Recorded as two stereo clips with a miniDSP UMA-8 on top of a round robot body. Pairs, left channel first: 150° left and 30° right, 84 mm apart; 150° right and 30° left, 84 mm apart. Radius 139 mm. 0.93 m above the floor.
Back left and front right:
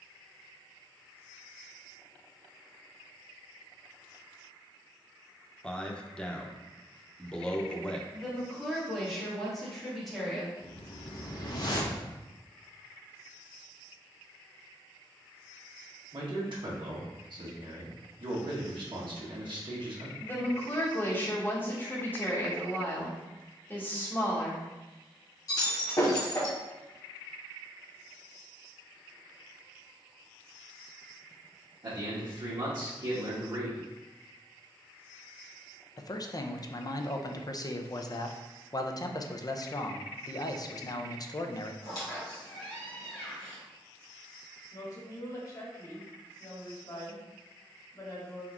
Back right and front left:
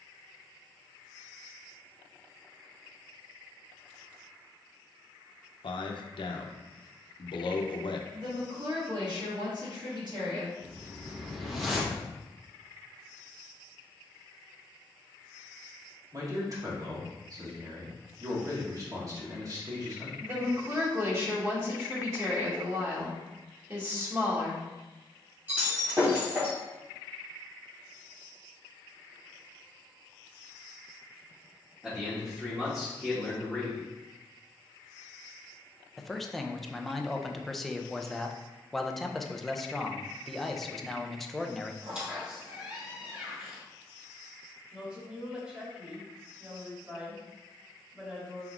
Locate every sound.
5.6 s a man speaking: 130° right, 0.6 m
8.1 s a woman speaking: 60° left, 1.8 m
10.6 s a whoosh: 115° left, 0.9 m
16.1 s a man speaking: 10° right, 1.7 m
20.2 s a woman speaking: 80° left, 1.9 m
25.5 s breaking glass: 100° left, 0.9 m
31.8 s a man speaking: 55° right, 1.2 m
36.0 s a man speaking: 125° left, 0.5 m
41.8 s a squeak: 105° left, 1.6 m
44.7 s a woman speaking: 105° left, 1.6 m